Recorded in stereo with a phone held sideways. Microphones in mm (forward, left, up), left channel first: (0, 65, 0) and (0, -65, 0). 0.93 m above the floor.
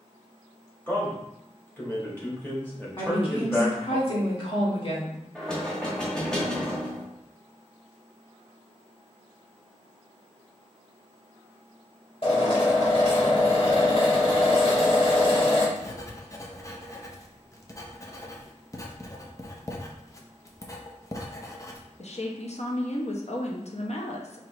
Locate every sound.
0.9 s a man speaking: 15° left (ahead or behind), 1.5 m
3.0 s a woman speaking: 45° left (ahead or behind), 1.7 m
5.3 s knocking: 5° left (ahead or behind), 1.1 m
12.2 s a drill: 50° left (ahead or behind), 1.8 m
15.8 s writing: 25° left (ahead or behind), 0.6 m
22.0 s a woman speaking: 60° left (ahead or behind), 0.7 m